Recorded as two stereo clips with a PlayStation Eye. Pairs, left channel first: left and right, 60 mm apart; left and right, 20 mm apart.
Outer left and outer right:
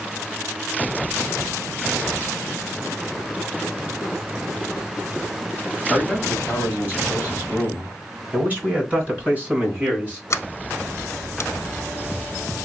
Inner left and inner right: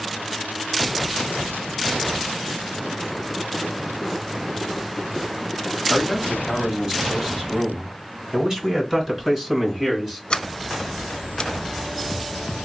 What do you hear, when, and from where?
5.9 s a man speaking: 30° right (ahead or behind), 1.7 m; by 10.2 s 25° right (ahead or behind), 3 m
10.3 s a sliding door: 55° left (ahead or behind), 0.5 m